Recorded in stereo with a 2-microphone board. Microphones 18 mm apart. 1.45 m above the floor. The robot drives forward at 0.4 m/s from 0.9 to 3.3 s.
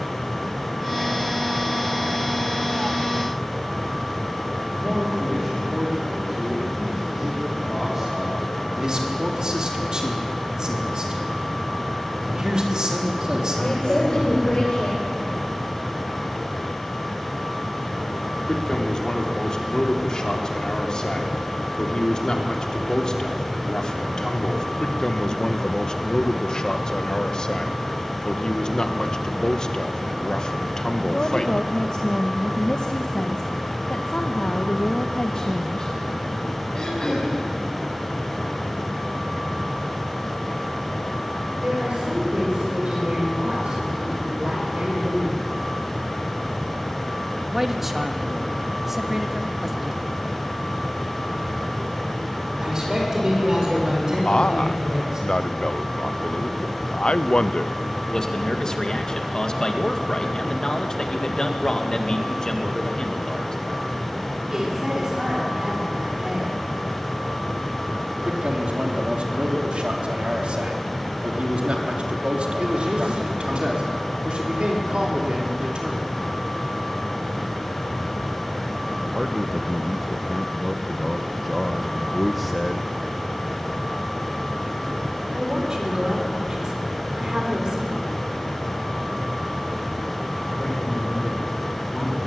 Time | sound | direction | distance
4.7 | a man speaking | 30° right (ahead or behind) | 3.5 m
8.8 | a man speaking | 40° right (ahead or behind) | 4 m
13.6 | a woman speaking | 60° left (ahead or behind) | 5 m
18.5 | a man speaking | 40° left (ahead or behind) | 3 m
24.8 | a man speaking | 40° left (ahead or behind) | 1.5 m
31.1 | a woman speaking | 50° left (ahead or behind) | 1.2 m
36.8 | throat clearing | 50° left (ahead or behind) | 6 m
41.6 | a woman speaking | 85° right | 4.5 m
47.5 | a man speaking | 15° right (ahead or behind) | 1.6 m
52.6 | a man speaking | 35° right (ahead or behind) | 6.5 m
54.2 | a man speaking | 60° left (ahead or behind) | 0.6 m
58.1 | a man speaking | 40° left (ahead or behind) | 2.0 m
64.5 | a woman speaking | 30° right (ahead or behind) | 4 m
68.2 | a man speaking | 80° right | 3 m
72.6 | a man speaking | 75° right (ahead or behind) | 3 m
79.1 | a man speaking | centre (ahead or behind) | 0.8 m
85.3 | a woman speaking | 40° right (ahead or behind) | 4 m
90.6 | a man speaking | 50° left (ahead or behind) | 5 m